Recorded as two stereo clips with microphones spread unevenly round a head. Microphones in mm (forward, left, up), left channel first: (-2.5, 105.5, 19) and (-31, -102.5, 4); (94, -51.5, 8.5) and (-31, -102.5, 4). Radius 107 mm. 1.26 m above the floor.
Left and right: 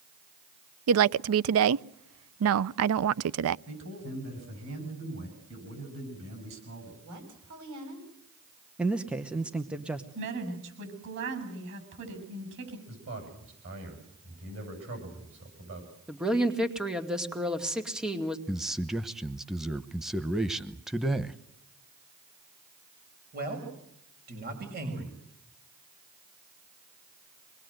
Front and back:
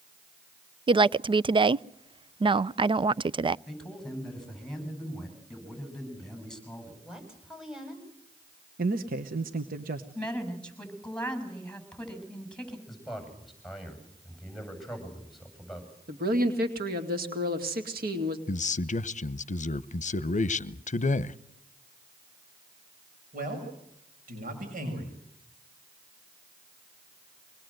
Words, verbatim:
You'd like it to be today? No, I don't want to today. I told him that if the hand had been wet, it would have been badly scalded. What, Pollyanna? In this case, instinctive justice. Metternich would gladly have put it in kicking. His body was iron, and he never troubled himself about it. The brilliant victory of this girl of sixteen was... His suggestions deserve consideration today. Well, do not be angry.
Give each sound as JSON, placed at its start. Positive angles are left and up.
{"t": 0.9, "sound": "a woman speaking", "azimuth_deg": -105, "distance_m": 0.6}
{"t": 3.7, "sound": "a man speaking", "azimuth_deg": -65, "distance_m": 9.0}
{"t": 7.0, "sound": "a woman speaking", "azimuth_deg": -70, "distance_m": 7.5}
{"t": 8.8, "sound": "a man speaking", "azimuth_deg": 180, "distance_m": 1.1}
{"t": 10.2, "sound": "a woman speaking", "azimuth_deg": -60, "distance_m": 7.0}
{"t": 12.9, "sound": "a man speaking", "azimuth_deg": -65, "distance_m": 9.0}
{"t": 16.1, "sound": "a woman speaking", "azimuth_deg": 175, "distance_m": 2.0}
{"t": 18.5, "sound": "a man speaking", "azimuth_deg": -10, "distance_m": 0.9}
{"t": 23.3, "sound": "a man speaking", "azimuth_deg": -145, "distance_m": 7.0}